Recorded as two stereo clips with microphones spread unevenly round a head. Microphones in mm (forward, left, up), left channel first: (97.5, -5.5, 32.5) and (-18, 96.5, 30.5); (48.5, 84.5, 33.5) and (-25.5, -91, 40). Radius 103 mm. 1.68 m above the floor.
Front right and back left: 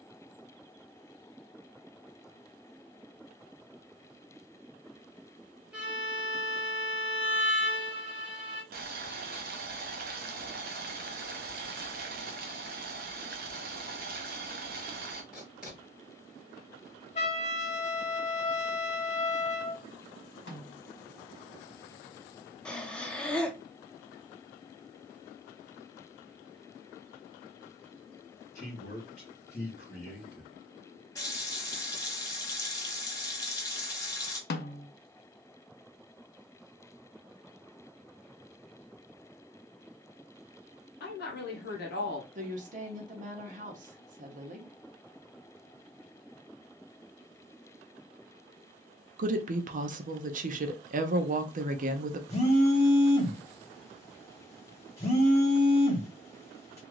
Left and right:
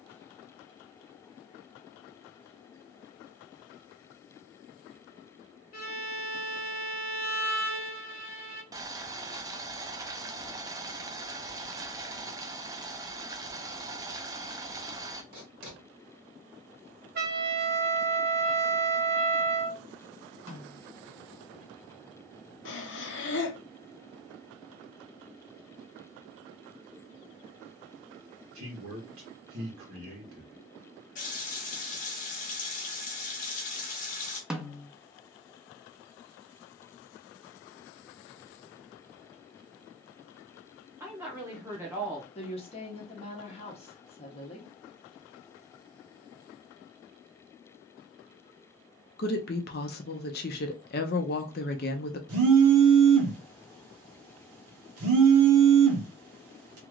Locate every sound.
5.7 s a violin: 60° left, 0.9 m
8.7 s boiling: 175° left, 0.5 m
15.3 s writing: 135° right, 1.7 m
17.1 s a trumpet: 90° right, 0.9 m
20.5 s a snare drum: 55° right, 1.7 m
22.6 s breathing: 45° left, 0.8 m
28.6 s a man speaking: 100° right, 1.3 m
31.1 s a running tap: 25° left, 1.3 m
34.5 s a snare drum: 25° right, 0.6 m
41.0 s a woman speaking: 35° right, 0.8 m
42.4 s a woman speaking: 125° left, 0.9 m
49.2 s a woman speaking: 110° left, 0.5 m
52.3 s a phone buzzing: 115° right, 1.2 m